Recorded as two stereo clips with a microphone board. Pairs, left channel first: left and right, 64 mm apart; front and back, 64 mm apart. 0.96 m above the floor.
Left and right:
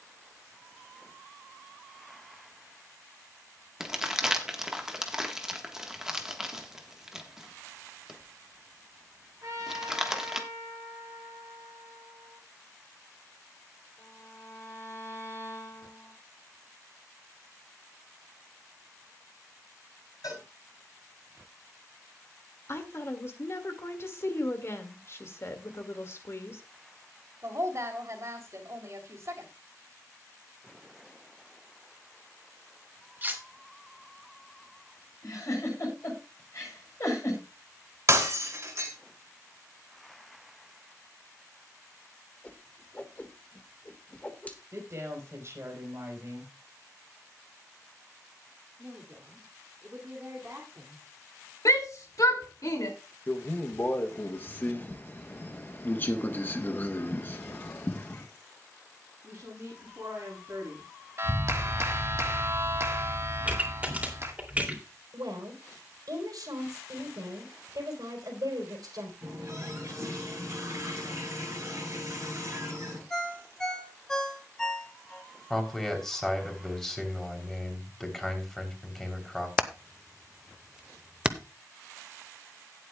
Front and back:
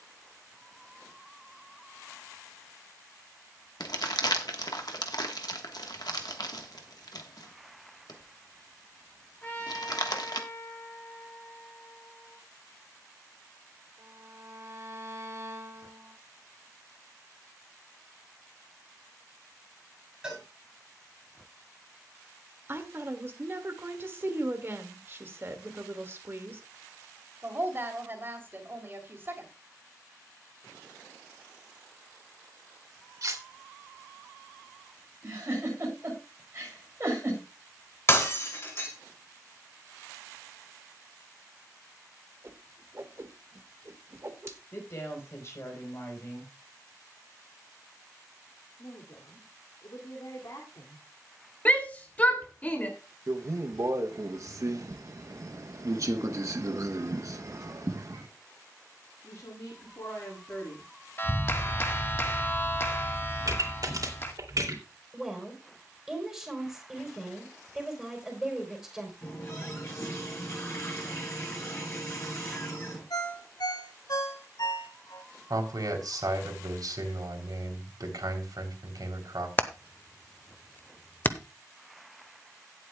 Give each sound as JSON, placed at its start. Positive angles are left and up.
{"t": 3.8, "sound": "crumpling", "azimuth_deg": -10, "distance_m": 1.3}
{"t": 9.4, "sound": "a trumpet", "azimuth_deg": -60, "distance_m": 7.0}
{"t": 14.0, "sound": "a violin", "azimuth_deg": 140, "distance_m": 3.5}
{"t": 20.2, "sound": "a cowbell", "azimuth_deg": 105, "distance_m": 8.5}
{"t": 22.7, "sound": "a woman speaking", "azimuth_deg": 130, "distance_m": 1.8}
{"t": 27.4, "sound": "a woman speaking", "azimuth_deg": -125, "distance_m": 3.0}
{"t": 33.2, "sound": "cutlery clinking", "azimuth_deg": -150, "distance_m": 1.8}
{"t": 35.2, "sound": "a giggle", "azimuth_deg": 130, "distance_m": 7.5}
{"t": 38.1, "sound": "breaking glass", "azimuth_deg": -50, "distance_m": 2.5}
{"t": 42.4, "sound": "a whoosh", "azimuth_deg": 150, "distance_m": 1.3}
{"t": 44.7, "sound": "a woman speaking", "azimuth_deg": -45, "distance_m": 4.0}
{"t": 48.8, "sound": "a woman speaking", "azimuth_deg": -30, "distance_m": 2.5}
{"t": 51.6, "sound": "a shout", "azimuth_deg": 65, "distance_m": 2.5}
{"t": 53.3, "sound": "a man speaking", "azimuth_deg": 145, "distance_m": 0.8}
{"t": 59.2, "sound": "a woman speaking", "azimuth_deg": -40, "distance_m": 9.0}
{"t": 61.2, "sound": "a clap", "azimuth_deg": -50, "distance_m": 1.5}
{"t": 63.4, "sound": "a pop", "azimuth_deg": -155, "distance_m": 2.5}
{"t": 65.1, "sound": "a woman speaking", "azimuth_deg": -95, "distance_m": 4.0}
{"t": 69.2, "sound": "a running tap", "azimuth_deg": -45, "distance_m": 8.0}
{"t": 73.1, "sound": "a ringtone", "azimuth_deg": 10, "distance_m": 1.9}
{"t": 75.5, "sound": "a man speaking", "azimuth_deg": 175, "distance_m": 3.0}
{"t": 79.6, "sound": "hammering", "azimuth_deg": -30, "distance_m": 0.8}